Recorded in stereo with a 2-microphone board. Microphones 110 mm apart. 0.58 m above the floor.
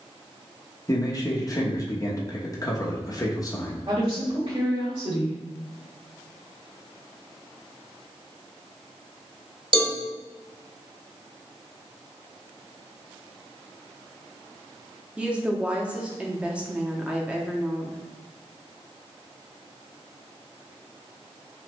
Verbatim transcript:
The emaciated fingers began to pick at the coverlet of the fatal sign. Out of simple curiosity. He is the wisest and best man I have ever known.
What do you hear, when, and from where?
0.9 s a man speaking: 35° left (ahead or behind), 0.7 m
3.9 s a woman speaking: 55° right (ahead or behind), 1.9 m
9.7 s a cowbell: 50° right (ahead or behind), 0.9 m
15.2 s a woman speaking: 10° right (ahead or behind), 0.7 m